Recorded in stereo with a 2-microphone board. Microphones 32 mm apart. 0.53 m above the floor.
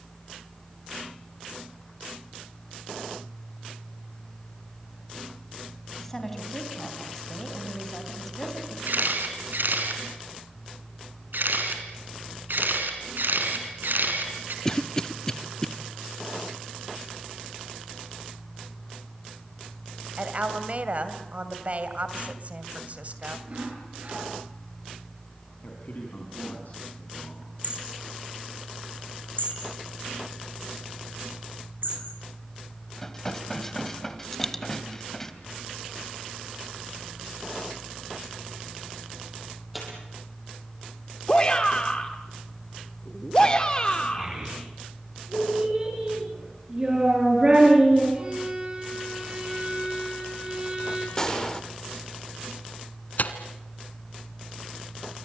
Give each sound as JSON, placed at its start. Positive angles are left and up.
{"t": 6.0, "sound": "a woman speaking", "side_deg": 5, "distance_m": 4.5}
{"t": 8.9, "sound": "a camera shutter", "side_deg": -85, "distance_m": 3.5}
{"t": 14.7, "sound": "a cough", "side_deg": 15, "distance_m": 0.7}
{"t": 20.2, "sound": "a woman speaking", "side_deg": -50, "distance_m": 2.5}
{"t": 23.5, "sound": "sawing", "side_deg": -45, "distance_m": 5.5}
{"t": 25.6, "sound": "a man speaking", "side_deg": 60, "distance_m": 5.0}
{"t": 27.6, "sound": "hammering", "side_deg": -75, "distance_m": 8.5}
{"t": 33.0, "sound": "dishes clattering", "side_deg": 10, "distance_m": 2.5}
{"t": 34.3, "sound": "a dropped coin", "side_deg": 10, "distance_m": 1.3}
{"t": 39.7, "sound": "tearing paper", "side_deg": 0, "distance_m": 6.0}
{"t": 41.3, "sound": "a shout", "side_deg": 30, "distance_m": 1.2}
{"t": 44.2, "sound": "a child speaking", "side_deg": -20, "distance_m": 6.0}
{"t": 48.1, "sound": "a violin", "side_deg": -25, "distance_m": 10.0}
{"t": 51.2, "sound": "a gunshot", "side_deg": 20, "distance_m": 1.2}
{"t": 53.2, "sound": "tearing paper", "side_deg": 55, "distance_m": 1.8}